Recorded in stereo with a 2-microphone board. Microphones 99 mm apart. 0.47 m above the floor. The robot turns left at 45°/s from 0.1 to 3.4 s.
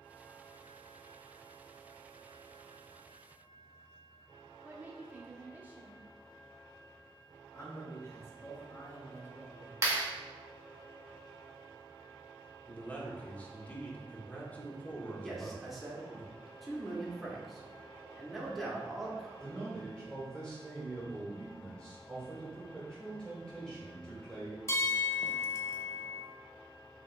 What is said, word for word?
What made you think of the mission? Anna has both iron and water. In the latter case, indeed, and perhaps even forward. Yes, I said two million francs. And no doubt all... The knowledge of this amiable weakness offered a perpetual temptation to claim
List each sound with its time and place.
4.6 s a woman speaking: 15° right (ahead or behind), 0.8 m
7.5 s a man speaking: 30° left (ahead or behind), 1.2 m
9.8 s a clap: 30° right (ahead or behind), 1.2 m
12.7 s a man speaking: 15° left (ahead or behind), 0.8 m
15.2 s a man speaking: centre (ahead or behind), 0.9 m
19.4 s a man speaking: 10° left (ahead or behind), 1.6 m
24.7 s a bell: 30° left (ahead or behind), 0.6 m